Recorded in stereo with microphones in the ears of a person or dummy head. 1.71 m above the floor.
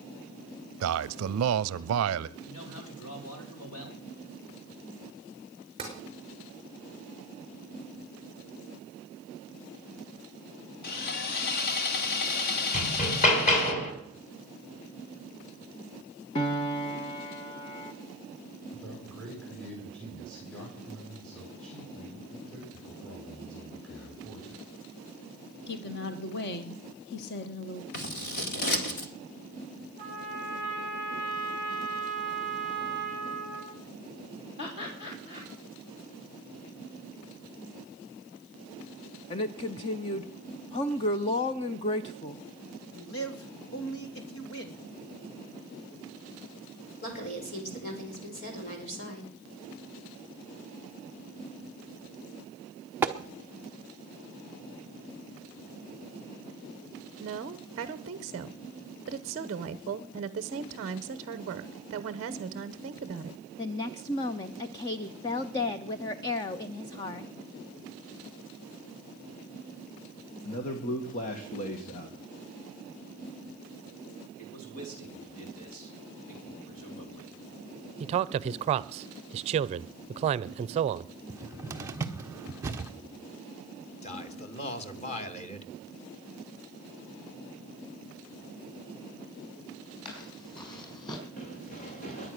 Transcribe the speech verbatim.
Guys, the laws are violated. You know how to draw water from a well? Keep them out of the way, he said in a little... And it continued, hunger long and grateful. Live only if you win. Luckily, it seems that nothing has been said on either side. No, I don't think so. But it's so delightful, and at the same time such hard work, that one has no time to think about it. The next moment, Akadi fell dead with her arrow in his heart. Another blue flash blazed out. It was Wisting who did this, thinking presumably. He talked of his crops, his children, the climate, and so on. Guys, the laws are violated.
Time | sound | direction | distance
0.8 | a man speaking | 85° right | 0.5 m
2.4 | a man speaking | 85° left | 5 m
5.8 | tapping | 25° right (ahead or behind) | 5.5 m
10.8 | sawing | 55° left (ahead or behind) | 1.2 m
12.7 | hammering | 40° left (ahead or behind) | 5 m
16.4 | a piano | 25° left (ahead or behind) | 1.0 m
18.7 | a man speaking | 5° left (ahead or behind) | 9.5 m
25.7 | a woman speaking | 60° left (ahead or behind) | 1.6 m
27.9 | scissors | 50° left (ahead or behind) | 2 m
30.0 | a trumpet | 25° left (ahead or behind) | 8.5 m
34.6 | laughter | 60° left (ahead or behind) | 3 m
39.3 | a woman speaking | 20° left (ahead or behind) | 0.6 m
42.9 | a man speaking | 75° left (ahead or behind) | 2.5 m
47.0 | a woman speaking | 50° left (ahead or behind) | 5 m
53.0 | tapping | 5° right (ahead or behind) | 1.0 m
57.2 | a woman speaking | 30° right (ahead or behind) | 0.8 m
63.6 | a woman speaking | 20° left (ahead or behind) | 0.6 m
70.5 | a man speaking | 45° left (ahead or behind) | 1.8 m
74.4 | a man speaking | 40° left (ahead or behind) | 4.5 m
78.0 | a man speaking | 35° right (ahead or behind) | 0.6 m
81.3 | a cupboard door | 10° right (ahead or behind) | 1.1 m
84.0 | a man speaking | 40° left (ahead or behind) | 2 m
90.0 | footsteps | 25° left (ahead or behind) | 5 m
91.4 | running footsteps | 45° left (ahead or behind) | 8 m